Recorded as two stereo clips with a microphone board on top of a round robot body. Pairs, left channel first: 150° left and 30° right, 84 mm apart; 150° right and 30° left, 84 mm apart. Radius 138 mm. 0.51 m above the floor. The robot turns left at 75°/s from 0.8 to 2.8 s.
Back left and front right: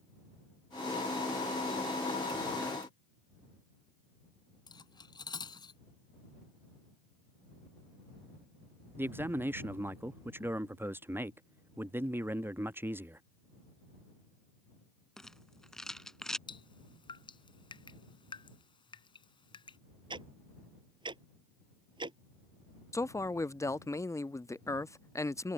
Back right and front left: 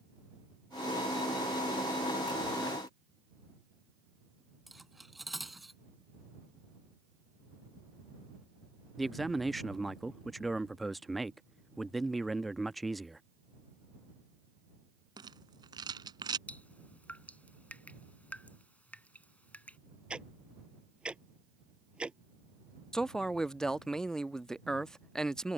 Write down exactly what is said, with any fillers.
The examination of Michael, which Durham proposed to make, would then be rendered much easier. So far we've dealt mainly with the Earth and its moon.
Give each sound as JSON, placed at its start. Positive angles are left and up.
{"t": 4.7, "sound": "cutlery clinking", "azimuth_deg": 120}
{"t": 9.0, "sound": "a man speaking", "azimuth_deg": -60}
{"t": 15.2, "sound": "a rattle", "azimuth_deg": 65}
{"t": 16.5, "sound": "dripping", "azimuth_deg": 135}
{"t": 20.1, "sound": "ticking", "azimuth_deg": -50}
{"t": 22.9, "sound": "a man speaking", "azimuth_deg": 130}